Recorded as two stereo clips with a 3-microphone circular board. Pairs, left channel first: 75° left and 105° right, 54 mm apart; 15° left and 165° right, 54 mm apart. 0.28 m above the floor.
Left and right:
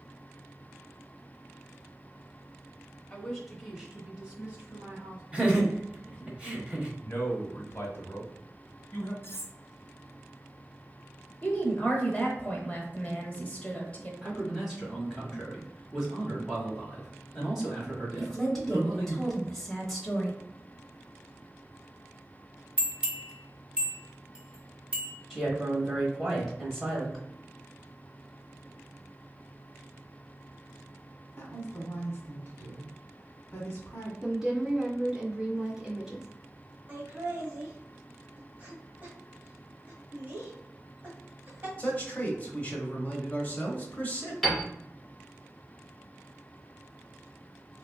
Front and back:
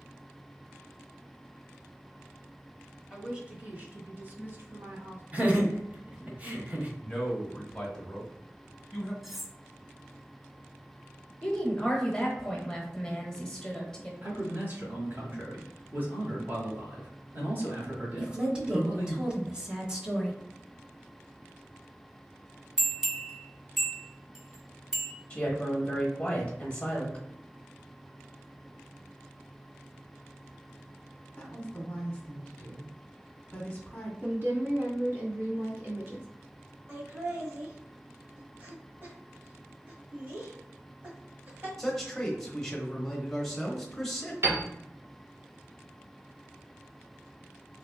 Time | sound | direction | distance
3.1 | a woman speaking | 140° left | 1.0 m
5.3 | laughter | 145° right | 1.0 m
7.0 | a man speaking | 95° left | 1.3 m
9.2 | cutlery clinking | 110° left | 1.1 m
11.4 | a woman speaking | 75° left | 1.1 m
14.2 | a man speaking | straight behind | 1.8 m
18.2 | a woman speaking | 165° left | 0.9 m
22.8 | a bell | 100° right | 1.2 m
25.3 | a woman speaking | 20° right | 1.1 m
31.4 | a woman speaking | 70° left | 1.4 m
34.2 | a woman speaking | straight behind | 1.4 m
36.9 | laughter | 140° right | 1.5 m
41.8 | a man speaking | 95° left | 1.0 m
44.4 | a piano | 165° left | 1.9 m